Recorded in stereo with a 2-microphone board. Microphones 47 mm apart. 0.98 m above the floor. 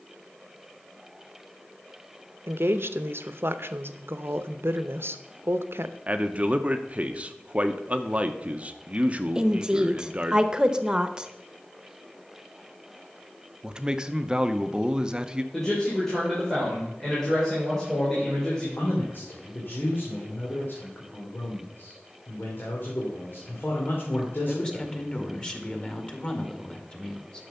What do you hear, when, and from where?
2.5 s a woman speaking: 60° right (ahead or behind), 0.7 m
6.1 s a man speaking: 30° right (ahead or behind), 0.8 m
9.3 s a woman speaking: 20° right (ahead or behind), 0.9 m
13.6 s a man speaking: 20° right (ahead or behind), 0.6 m
15.5 s a man speaking: 10° left (ahead or behind), 4 m
18.8 s a man speaking: 50° left (ahead or behind), 2.5 m
24.4 s a man speaking: 20° left (ahead or behind), 1.8 m